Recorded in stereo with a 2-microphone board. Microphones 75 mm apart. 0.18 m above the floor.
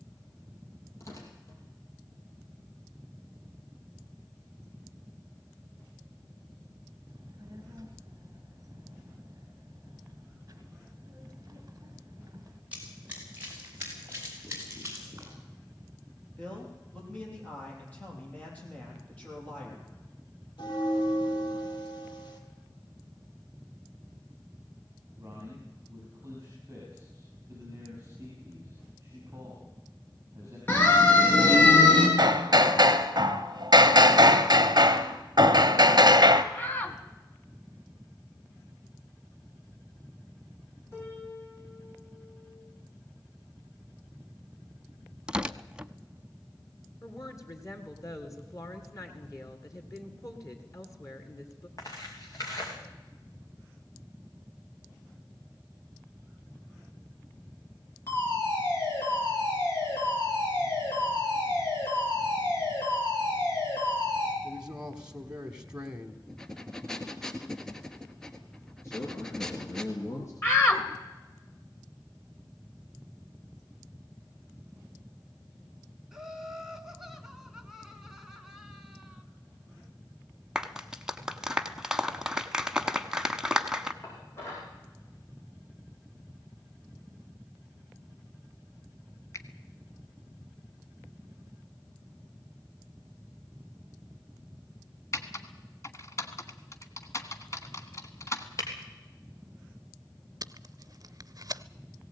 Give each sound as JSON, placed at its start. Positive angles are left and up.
{"t": 1.0, "sound": "tearing paper", "side_deg": 40, "distance_m": 5.5}
{"t": 7.1, "sound": "a child speaking", "side_deg": -40, "distance_m": 1.7}
{"t": 12.7, "sound": "running footsteps", "side_deg": -20, "distance_m": 7.0}
{"t": 16.4, "sound": "a man speaking", "side_deg": 15, "distance_m": 6.0}
{"t": 20.6, "sound": "a bell", "side_deg": 75, "distance_m": 3.5}
{"t": 25.2, "sound": "a man speaking", "side_deg": -30, "distance_m": 6.0}
{"t": 30.7, "sound": "a siren", "side_deg": 30, "distance_m": 4.5}
{"t": 32.2, "sound": "hammering", "side_deg": -55, "distance_m": 1.1}
{"t": 36.5, "sound": "a shout", "side_deg": 25, "distance_m": 1.7}
{"t": 40.9, "sound": "a piano", "side_deg": 35, "distance_m": 8.5}
{"t": 45.3, "sound": "tearing paper", "side_deg": -10, "distance_m": 0.6}
{"t": 47.0, "sound": "a woman speaking", "side_deg": 45, "distance_m": 3.0}
{"t": 51.8, "sound": "tearing paper", "side_deg": 50, "distance_m": 5.0}
{"t": 58.1, "sound": "a fire alarm", "side_deg": 35, "distance_m": 7.0}
{"t": 64.4, "sound": "a man speaking", "side_deg": -10, "distance_m": 1.3}
{"t": 66.3, "sound": "breathing", "side_deg": 10, "distance_m": 1.5}
{"t": 68.8, "sound": "a man speaking", "side_deg": 35, "distance_m": 3.5}
{"t": 70.4, "sound": "a shout", "side_deg": 30, "distance_m": 2.0}
{"t": 76.1, "sound": "laughter", "side_deg": -5, "distance_m": 1.8}
{"t": 80.5, "sound": "a clap", "side_deg": -10, "distance_m": 1.0}
{"t": 84.0, "sound": "dishes clattering", "side_deg": 35, "distance_m": 7.0}
{"t": 89.3, "sound": "a finger snap", "side_deg": 40, "distance_m": 1.2}
{"t": 95.1, "sound": "typing on a keyboard", "side_deg": 40, "distance_m": 1.5}
{"t": 98.6, "sound": "breaking glass", "side_deg": 45, "distance_m": 3.0}
{"t": 100.4, "sound": "tape being pulled", "side_deg": -55, "distance_m": 0.5}